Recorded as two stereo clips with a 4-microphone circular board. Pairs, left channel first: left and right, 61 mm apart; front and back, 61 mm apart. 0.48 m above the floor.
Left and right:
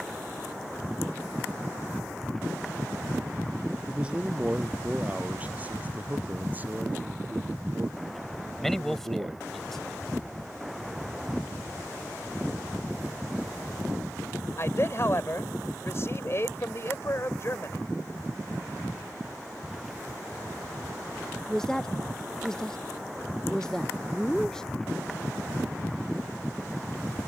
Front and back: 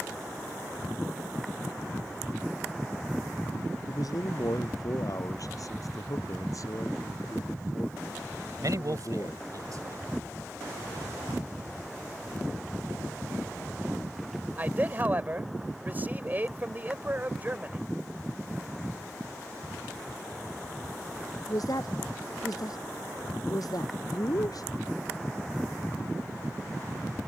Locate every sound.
3.9 s a man speaking: 15° right; by 9.6 s 35° right
8.6 s a man speaking: 175° left
14.6 s a man speaking: 125° left
21.5 s a woman speaking: 10° left